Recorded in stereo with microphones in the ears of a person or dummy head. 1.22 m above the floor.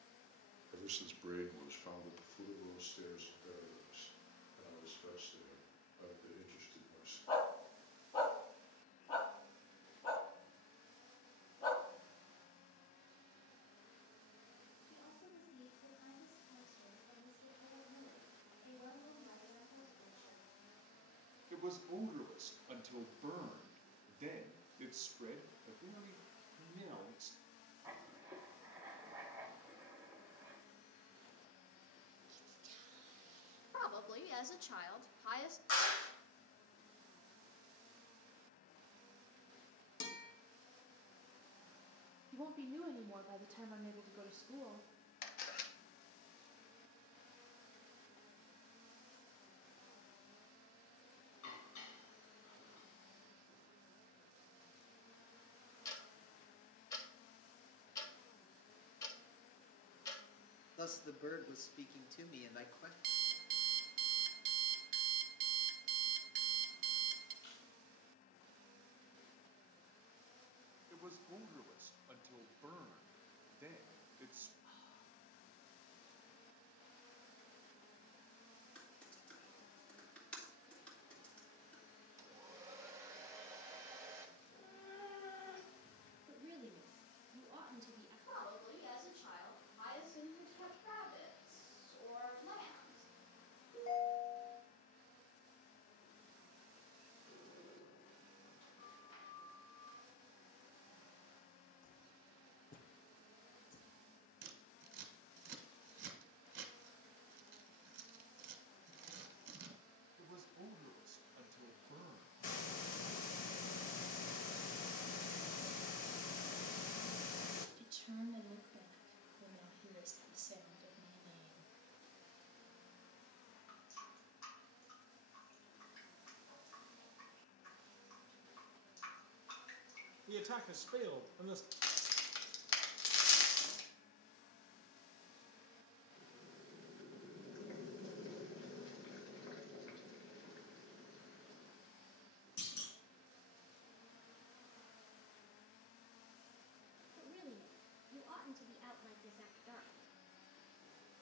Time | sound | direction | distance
0.7 | a man speaking | 45° right (ahead or behind) | 1.0 m
7.3 | a dog barking | 25° left (ahead or behind) | 2 m
14.9 | a woman speaking | 75° left (ahead or behind) | 2.5 m
21.5 | a man speaking | 40° right (ahead or behind) | 1.3 m
27.8 | writing | 15° right (ahead or behind) | 1.5 m
32.3 | whispering | 45° right (ahead or behind) | 1.1 m
33.7 | a woman speaking | 65° left (ahead or behind) | 0.6 m
35.7 | a clap | 85° left | 2.5 m
40.0 | a guitar | 60° left (ahead or behind) | 1.6 m
42.3 | a woman speaking | 5° right (ahead or behind) | 0.6 m
45.2 | a camera shutter | 50° left (ahead or behind) | 1.0 m
51.4 | dishes clattering | 80° left | 3.5 m
55.9 | ticking | 20° left (ahead or behind) | 0.9 m
60.8 | a man speaking | 40° left (ahead or behind) | 0.7 m
63.0 | an alarm clock | 45° right (ahead or behind) | 0.8 m
67.4 | a camera shutter | 55° left (ahead or behind) | 3 m
70.9 | a man speaking | 5° right (ahead or behind) | 0.6 m
74.6 | whispering | 80° left | 3.5 m
78.8 | typing on a keyboard | 10° left (ahead or behind) | 1.9 m
82.2 | a hair dryer | 20° right (ahead or behind) | 1.4 m
84.4 | a cat meowing | 30° left (ahead or behind) | 2 m
86.3 | a woman speaking | 20° right (ahead or behind) | 1.9 m
88.3 | a woman speaking | 90° left | 3 m
93.7 | a ringtone | 80° left | 3.5 m
97.3 | a sliding door | 80° left | 3 m
101.8 | a whoosh | 45° left (ahead or behind) | 0.7 m
104.4 | scissors | 65° right (ahead or behind) | 1.2 m
110.2 | a man speaking | 80° right | 1.1 m
112.4 | a hiss | 45° left (ahead or behind) | 0.7 m
117.8 | a woman speaking | 35° right (ahead or behind) | 1.3 m
123.7 | a running tap | 85° left | 3.5 m
130.3 | a man speaking | 70° right (ahead or behind) | 0.5 m
131.7 | a crack | 80° left | 1.3 m
136.2 | boiling | 60° left (ahead or behind) | 1.8 m
142.6 | a clunk | 75° left (ahead or behind) | 3 m
147.2 | a woman speaking | centre (ahead or behind) | 1.2 m